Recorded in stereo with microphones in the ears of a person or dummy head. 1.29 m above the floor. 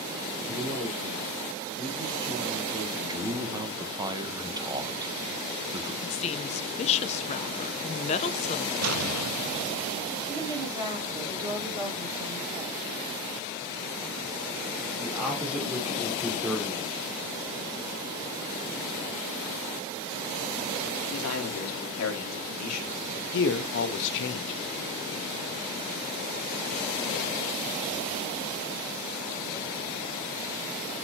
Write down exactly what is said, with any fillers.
You know, people move out the fire and talk. It seems vicious, rather, and meddlesome. The opposite which is deserving. These islanders were carrying information. Here, all was changed.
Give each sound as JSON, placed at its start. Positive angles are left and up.
{"t": 0.5, "sound": "a man speaking", "side_deg": -20, "distance_m": 3.5}
{"t": 3.1, "sound": "a man speaking", "side_deg": -15, "distance_m": 1.0}
{"t": 6.0, "sound": "a woman speaking", "side_deg": 35, "distance_m": 0.7}
{"t": 8.8, "sound": "an explosion", "side_deg": -75, "distance_m": 0.7}
{"t": 10.3, "sound": "a woman speaking", "side_deg": -15, "distance_m": 4.0}
{"t": 15.0, "sound": "a man speaking", "side_deg": -5, "distance_m": 3.5}
{"t": 21.1, "sound": "a man speaking", "side_deg": 80, "distance_m": 1.8}
{"t": 23.3, "sound": "a man speaking", "side_deg": 65, "distance_m": 0.7}